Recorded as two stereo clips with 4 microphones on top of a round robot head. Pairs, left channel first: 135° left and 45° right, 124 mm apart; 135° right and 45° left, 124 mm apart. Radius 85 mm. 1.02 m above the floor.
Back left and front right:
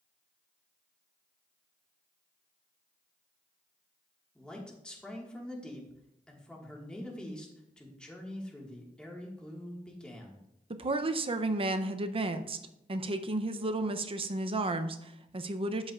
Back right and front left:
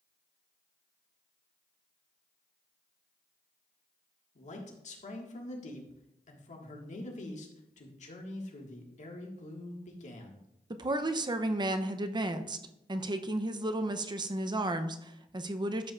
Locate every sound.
4.3 s a man speaking: 145° right, 1.6 m
10.7 s a woman speaking: 5° right, 0.6 m